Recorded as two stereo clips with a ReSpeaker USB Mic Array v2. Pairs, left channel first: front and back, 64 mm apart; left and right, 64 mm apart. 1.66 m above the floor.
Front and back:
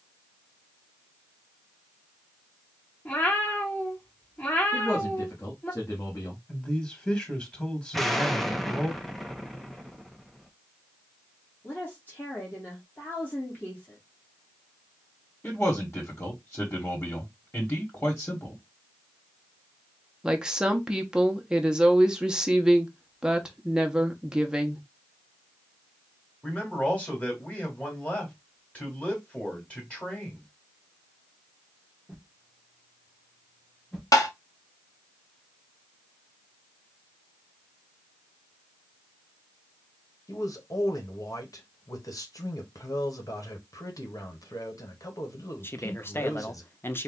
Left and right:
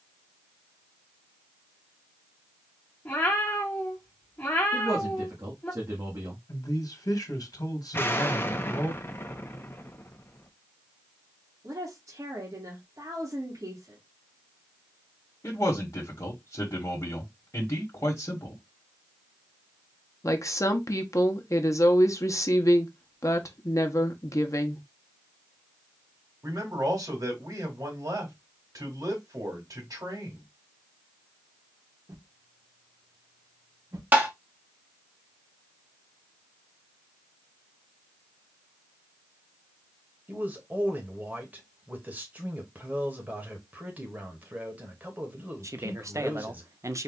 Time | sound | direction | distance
3.0 | a cat meowing | 50° left | 1.3 m
4.7 | a man speaking | 55° right | 1.3 m
6.5 | a man speaking | 70° left | 1.4 m
7.9 | an explosion | 85° left | 0.6 m
11.6 | a woman speaking | 60° right | 1.8 m
15.4 | a man speaking | 55° left | 1.3 m
20.2 | a woman speaking | 105° left | 0.8 m
26.4 | a man speaking | 70° right | 2.5 m
32.1 | a whoosh | 85° right | 1.1 m
34.1 | tapping | 30° right | 1.0 m
40.3 | a man speaking | 25° right | 1.4 m
45.6 | a man speaking | 55° right | 0.7 m